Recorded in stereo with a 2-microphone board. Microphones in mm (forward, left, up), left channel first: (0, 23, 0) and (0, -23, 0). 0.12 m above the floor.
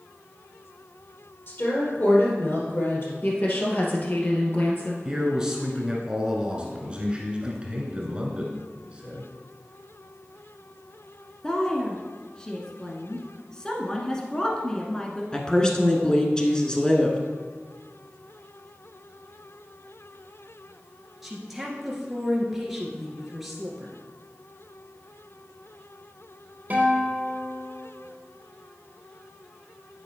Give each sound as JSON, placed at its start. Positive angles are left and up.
{"t": 1.5, "sound": "a woman speaking", "side_deg": 60, "distance_m": 3.0}
{"t": 3.2, "sound": "a woman speaking", "side_deg": 45, "distance_m": 2.0}
{"t": 5.0, "sound": "a man speaking", "side_deg": -10, "distance_m": 1.6}
{"t": 6.6, "sound": "a man speaking", "side_deg": -20, "distance_m": 1.6}
{"t": 11.4, "sound": "a woman speaking", "side_deg": 15, "distance_m": 1.2}
{"t": 15.3, "sound": "a woman speaking", "side_deg": 20, "distance_m": 1.2}
{"t": 21.2, "sound": "a woman speaking", "side_deg": -5, "distance_m": 1.6}
{"t": 26.7, "sound": "a guitar", "side_deg": -35, "distance_m": 2.5}